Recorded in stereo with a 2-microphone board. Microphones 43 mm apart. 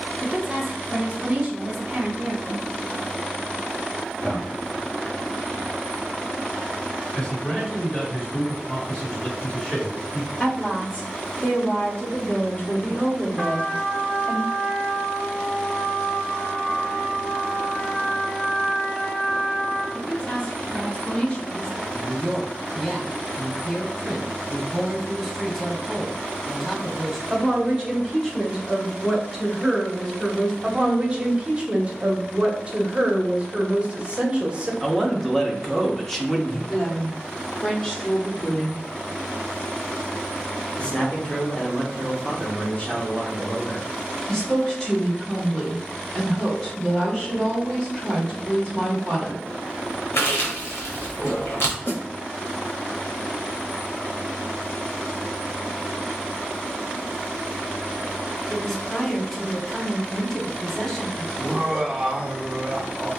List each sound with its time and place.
0.2 s a woman speaking: 20° right (ahead or behind), 0.8 m
4.2 s a man speaking: 30° left (ahead or behind), 0.9 m
7.2 s a man speaking: 25° left (ahead or behind), 1.8 m
10.4 s a woman speaking: 35° left (ahead or behind), 1.5 m
13.4 s a trumpet: 10° left (ahead or behind), 1.0 m
19.9 s a woman speaking: 25° left (ahead or behind), 0.7 m
21.9 s a man speaking: 10° left (ahead or behind), 1.3 m
27.3 s a woman speaking: 10° left (ahead or behind), 1.5 m
30.6 s a woman speaking: 25° right (ahead or behind), 0.9 m
34.8 s a man speaking: 5° left (ahead or behind), 0.7 m
36.7 s a woman speaking: 10° left (ahead or behind), 1.0 m
40.8 s a man speaking: 30° left (ahead or behind), 0.9 m
44.3 s a woman speaking: 20° left (ahead or behind), 1.7 m
50.2 s chewing: 70° left (ahead or behind), 1.0 m
51.9 s a snare drum: 60° left (ahead or behind), 0.6 m
58.5 s a woman speaking: 10° left (ahead or behind), 1.0 m
61.4 s laughter: centre (ahead or behind), 1.6 m